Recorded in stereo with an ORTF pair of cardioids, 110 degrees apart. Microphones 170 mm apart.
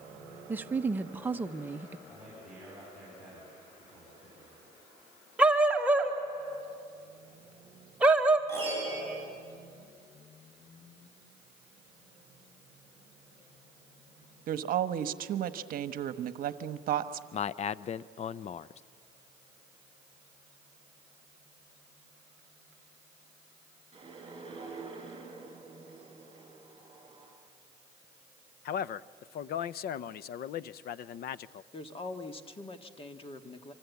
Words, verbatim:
This reading had puzzled me. There's always too much danger of neglecting thoughts. My Advent on Mars. However, the foregoing ceremonies are religious rather than magical. There's always too much danger of neglect.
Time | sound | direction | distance
0.5 | a woman speaking | 10° right | 1.1 m
2.1 | a man speaking | 5° right | 9.5 m
5.4 | a dog barking | 5° right | 2.5 m
8.5 | a piano | 15° left | 9.5 m
14.5 | a woman speaking | 55° right | 1.2 m
17.3 | a man speaking | 45° left | 0.5 m
23.9 | a whoosh | 25° right | 8 m
28.6 | a man speaking | 65° left | 0.7 m
31.7 | a woman speaking | 35° left | 1.8 m